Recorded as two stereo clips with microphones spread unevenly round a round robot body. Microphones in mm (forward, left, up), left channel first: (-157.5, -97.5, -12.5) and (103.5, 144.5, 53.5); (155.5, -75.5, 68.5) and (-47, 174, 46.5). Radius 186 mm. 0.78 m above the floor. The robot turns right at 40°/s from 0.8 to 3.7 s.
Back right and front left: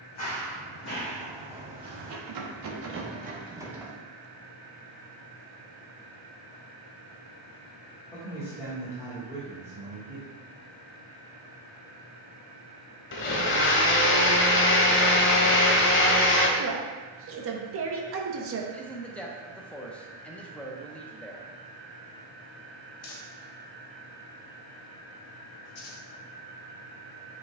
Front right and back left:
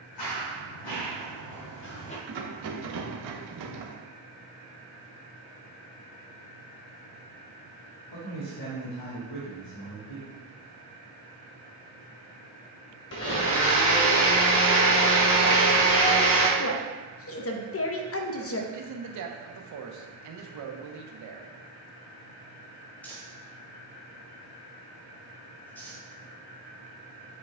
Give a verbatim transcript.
How can we stem the tide of wickedness among the people? Well, he's a very undeserved... Is in the depth of the forest, and this road will lead you there.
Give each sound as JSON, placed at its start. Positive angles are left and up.
{"t": 0.2, "sound": "running footsteps", "azimuth_deg": -85, "distance_m": 2.0}
{"t": 2.3, "sound": "a rattle", "azimuth_deg": 75, "distance_m": 1.1}
{"t": 8.1, "sound": "a man speaking", "azimuth_deg": -55, "distance_m": 1.6}
{"t": 13.1, "sound": "a blender", "azimuth_deg": -80, "distance_m": 0.6}
{"t": 16.6, "sound": "a woman speaking", "azimuth_deg": -15, "distance_m": 0.9}
{"t": 18.7, "sound": "a man speaking", "azimuth_deg": 145, "distance_m": 0.9}
{"t": 23.0, "sound": "crumpling", "azimuth_deg": -135, "distance_m": 1.1}